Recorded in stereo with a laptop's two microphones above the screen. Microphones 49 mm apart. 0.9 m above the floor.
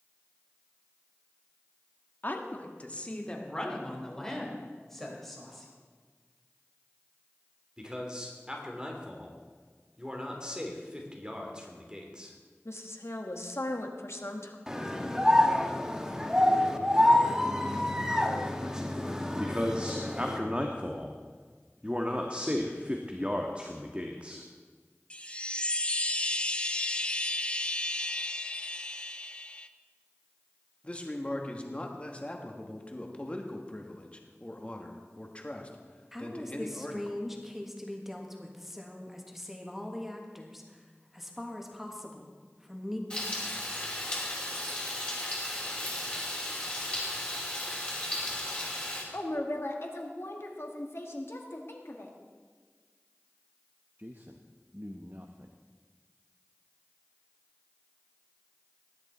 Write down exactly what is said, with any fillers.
I'd like to see them running on the land, said the saucy one. Because after nightfall, you are not safe fifty yards from the gates. Missus Hale was silent for some time. Because after nightfall, you are not safe fifty yards from the gates. This remark is not less applicable to a political privilege, or honor, or trust How than to is any this article. Strange case to be dealt with so as to save all the actors, as far as possible, from need. Oh, Marilla, it's a wonderful sensation just to think of it. Jason knew nothing.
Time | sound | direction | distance
2.2 | a woman speaking | 45° left (ahead or behind) | 1.6 m
7.8 | a man speaking | 15° right (ahead or behind) | 3 m
12.7 | a woman speaking | 70° left (ahead or behind) | 1.5 m
14.7 | a scream | 10° right (ahead or behind) | 1.2 m
19.4 | a man speaking | 25° right (ahead or behind) | 1.3 m
25.1 | a chime | 25° left (ahead or behind) | 0.5 m
30.8 | a man speaking | 25° left (ahead or behind) | 1.3 m
36.1 | a woman speaking | 5° right (ahead or behind) | 1.5 m
43.1 | frying | 20° left (ahead or behind) | 2.5 m
49.1 | a woman speaking | 60° left (ahead or behind) | 1.9 m
54.0 | a man speaking | 45° right (ahead or behind) | 0.9 m